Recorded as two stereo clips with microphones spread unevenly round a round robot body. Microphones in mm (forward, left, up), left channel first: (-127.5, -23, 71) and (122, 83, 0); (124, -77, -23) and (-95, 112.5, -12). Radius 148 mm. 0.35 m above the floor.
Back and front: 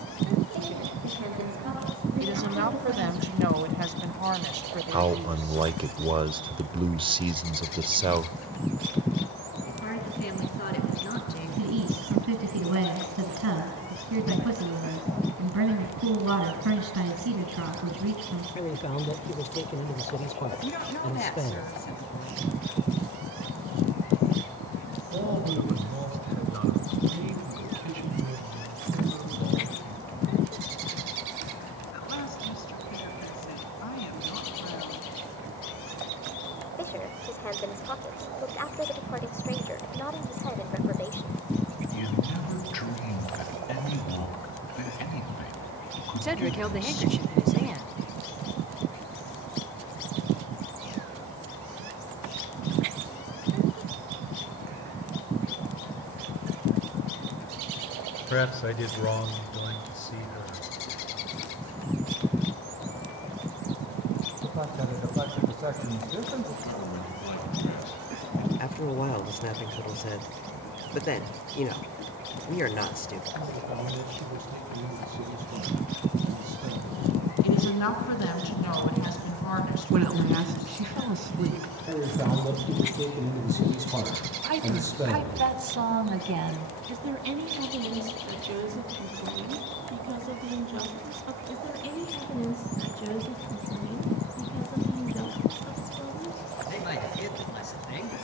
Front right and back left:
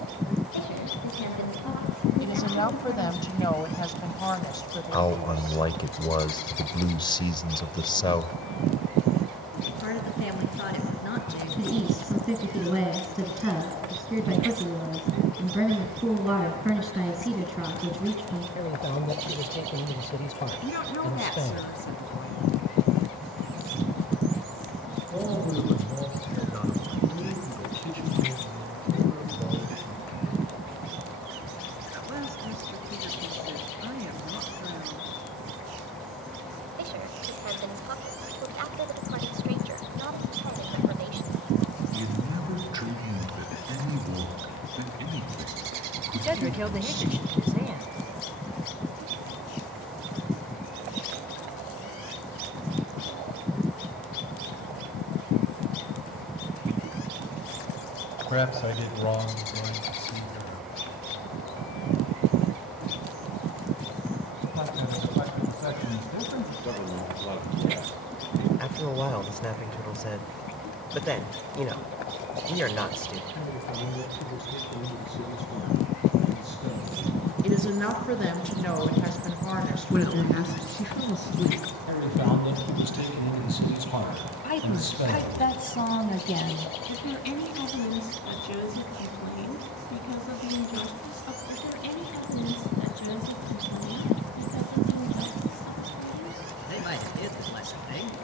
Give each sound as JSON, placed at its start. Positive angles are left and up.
{"t": 0.5, "sound": "a woman speaking", "azimuth_deg": -15, "distance_m": 7.0}
{"t": 2.2, "sound": "a woman speaking", "azimuth_deg": 30, "distance_m": 1.9}
{"t": 4.9, "sound": "a man speaking", "azimuth_deg": 20, "distance_m": 1.2}
{"t": 9.7, "sound": "a woman speaking", "azimuth_deg": -95, "distance_m": 5.5}
{"t": 11.6, "sound": "a woman speaking", "azimuth_deg": 50, "distance_m": 4.0}
{"t": 18.6, "sound": "a man speaking", "azimuth_deg": -85, "distance_m": 1.0}
{"t": 20.6, "sound": "a woman speaking", "azimuth_deg": -95, "distance_m": 3.0}
{"t": 25.1, "sound": "a man speaking", "azimuth_deg": 45, "distance_m": 4.5}
{"t": 31.9, "sound": "a woman speaking", "azimuth_deg": -140, "distance_m": 5.0}
{"t": 36.8, "sound": "a woman speaking", "azimuth_deg": 110, "distance_m": 1.5}
{"t": 41.9, "sound": "a man speaking", "azimuth_deg": -145, "distance_m": 3.5}
{"t": 46.2, "sound": "a woman speaking", "azimuth_deg": 60, "distance_m": 1.4}
{"t": 58.3, "sound": "a man speaking", "azimuth_deg": -105, "distance_m": 1.7}
{"t": 64.4, "sound": "a man speaking", "azimuth_deg": -40, "distance_m": 2.5}
{"t": 66.6, "sound": "a man speaking", "azimuth_deg": -120, "distance_m": 7.0}
{"t": 68.6, "sound": "a man speaking", "azimuth_deg": -115, "distance_m": 1.5}
{"t": 73.3, "sound": "a man speaking", "azimuth_deg": 10, "distance_m": 4.5}
{"t": 77.4, "sound": "a woman speaking", "azimuth_deg": -130, "distance_m": 5.5}
{"t": 79.9, "sound": "a woman speaking", "azimuth_deg": 10, "distance_m": 4.5}
{"t": 81.9, "sound": "a man speaking", "azimuth_deg": -55, "distance_m": 8.5}
{"t": 84.4, "sound": "a woman speaking", "azimuth_deg": 20, "distance_m": 2.5}
{"t": 86.9, "sound": "a woman speaking", "azimuth_deg": -10, "distance_m": 4.0}
{"t": 91.5, "sound": "a woman speaking", "azimuth_deg": -70, "distance_m": 4.5}
{"t": 96.7, "sound": "a man speaking", "azimuth_deg": -95, "distance_m": 4.0}